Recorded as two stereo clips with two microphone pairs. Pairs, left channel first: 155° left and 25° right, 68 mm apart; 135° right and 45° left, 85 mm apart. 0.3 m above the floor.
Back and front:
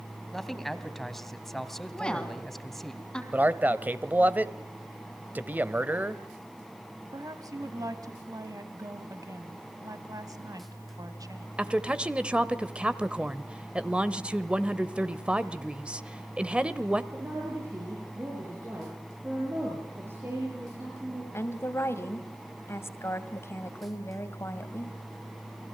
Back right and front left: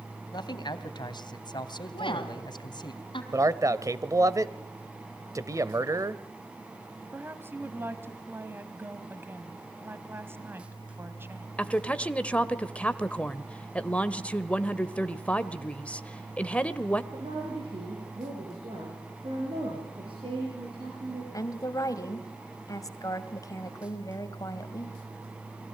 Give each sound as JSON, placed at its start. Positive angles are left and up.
{"t": 0.3, "sound": "a man speaking", "azimuth_deg": -120, "distance_m": 2.5}
{"t": 1.9, "sound": "a woman speaking", "azimuth_deg": -125, "distance_m": 3.0}
{"t": 3.3, "sound": "a man speaking", "azimuth_deg": 30, "distance_m": 1.1}
{"t": 7.1, "sound": "a woman speaking", "azimuth_deg": -15, "distance_m": 1.5}
{"t": 11.6, "sound": "a woman speaking", "azimuth_deg": -80, "distance_m": 1.0}
{"t": 17.1, "sound": "a woman speaking", "azimuth_deg": 30, "distance_m": 7.0}
{"t": 21.3, "sound": "a woman speaking", "azimuth_deg": -170, "distance_m": 2.0}